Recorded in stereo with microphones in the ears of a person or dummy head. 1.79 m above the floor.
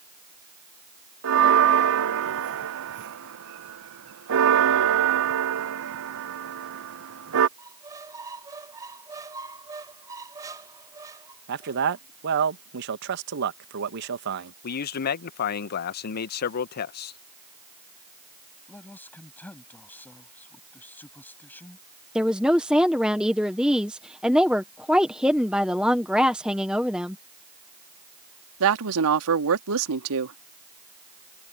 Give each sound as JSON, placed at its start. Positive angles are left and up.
{"t": 1.2, "sound": "a bell", "side_deg": -60}
{"t": 7.6, "sound": "a squeak", "side_deg": -20}
{"t": 11.5, "sound": "a man speaking", "side_deg": -60}
{"t": 14.6, "sound": "a man speaking", "side_deg": 45}
{"t": 18.7, "sound": "a man speaking", "side_deg": 5}
{"t": 22.1, "sound": "a woman speaking", "side_deg": 0}
{"t": 28.6, "sound": "a woman speaking", "side_deg": -80}